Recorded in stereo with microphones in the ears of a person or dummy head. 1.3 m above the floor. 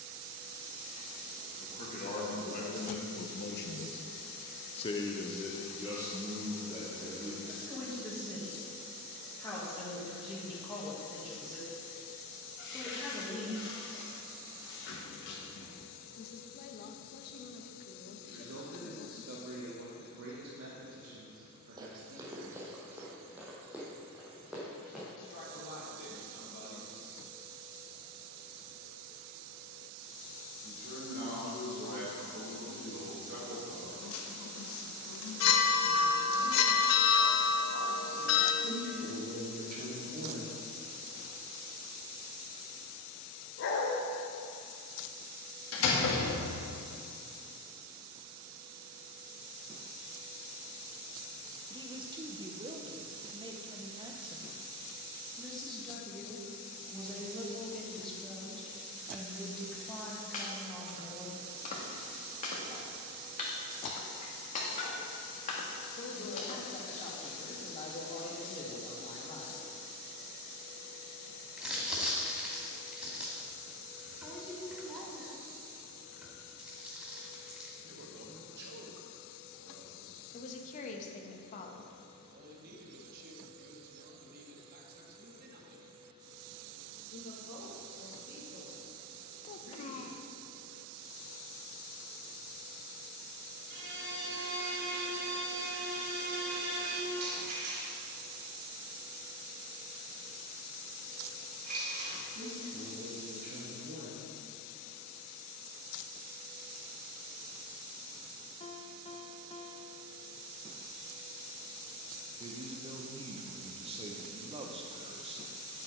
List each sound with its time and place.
1.6 s a man speaking: 40° left (ahead or behind), 2.5 m; by 7.4 s 20° right (ahead or behind), 2 m
7.5 s a woman speaking: 15° left (ahead or behind), 1.6 m
12.6 s a cupboard door: 60° left (ahead or behind), 1.4 m
16.2 s a woman speaking: 45° left (ahead or behind), 0.9 m
18.2 s a man speaking: 70° right (ahead or behind), 1.4 m
21.8 s running footsteps: 20° right (ahead or behind), 2.5 m; by 25.1 s centre (ahead or behind), 4 m
25.2 s a man speaking: 60° left (ahead or behind), 3.5 m
30.6 s a man speaking: 65° right (ahead or behind), 3.5 m
34.0 s a chime: 80° left, 0.8 m
38.6 s a man speaking: 50° right (ahead or behind), 2.5 m
43.6 s a dog barking: 55° left (ahead or behind), 1.7 m
45.7 s a door slam: 80° left, 1.7 m
51.7 s a woman speaking: 25° right (ahead or behind), 0.9 m
55.4 s a woman speaking: centre (ahead or behind), 1.9 m
60.3 s chopping: 35° left (ahead or behind), 1.6 m
66.0 s a man speaking: 30° left (ahead or behind), 2 m
71.6 s crumpling: 10° right (ahead or behind), 2.5 m
77.8 s a man speaking: 60° right (ahead or behind), 1.8 m
80.3 s a woman speaking: 45° left (ahead or behind), 1.1 m
82.3 s a man speaking: 50° right (ahead or behind), 1.7 m
87.1 s a woman speaking: 65° left (ahead or behind), 1.9 m
89.4 s a child speaking: 30° left (ahead or behind), 0.5 m
93.7 s a violin: 75° right (ahead or behind), 4 m
97.1 s a rattle: 55° right (ahead or behind), 2.5 m
102.3 s a man speaking: 65° right (ahead or behind), 3 m
108.6 s a piano: 25° left (ahead or behind), 0.7 m
112.4 s a man speaking: 30° right (ahead or behind), 1.0 m